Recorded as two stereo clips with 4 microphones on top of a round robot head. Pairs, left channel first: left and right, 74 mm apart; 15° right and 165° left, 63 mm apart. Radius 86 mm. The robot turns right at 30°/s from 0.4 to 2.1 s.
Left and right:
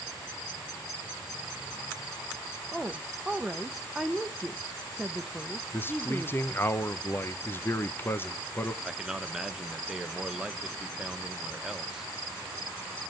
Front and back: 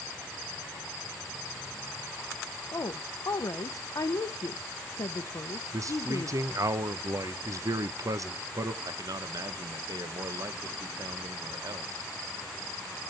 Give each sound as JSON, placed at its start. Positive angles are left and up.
{"t": 2.7, "sound": "a woman speaking", "azimuth_deg": -5, "distance_m": 0.8}
{"t": 5.7, "sound": "a man speaking", "azimuth_deg": 145, "distance_m": 1.0}
{"t": 8.8, "sound": "a man speaking", "azimuth_deg": -170, "distance_m": 0.9}